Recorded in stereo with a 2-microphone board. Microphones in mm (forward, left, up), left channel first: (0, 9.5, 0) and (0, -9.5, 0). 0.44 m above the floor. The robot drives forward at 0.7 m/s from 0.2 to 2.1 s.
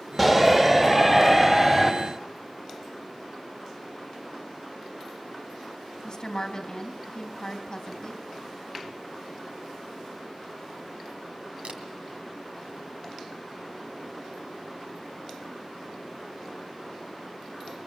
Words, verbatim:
Mister Marvin Ann, view card pleasantly.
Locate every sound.
0.2 s a shout: 5° right (ahead or behind), 0.9 m; by 1.9 s centre (ahead or behind), 1.9 m
6.0 s a woman speaking: 35° left (ahead or behind), 3 m
11.6 s a camera shutter: 70° right (ahead or behind), 2.5 m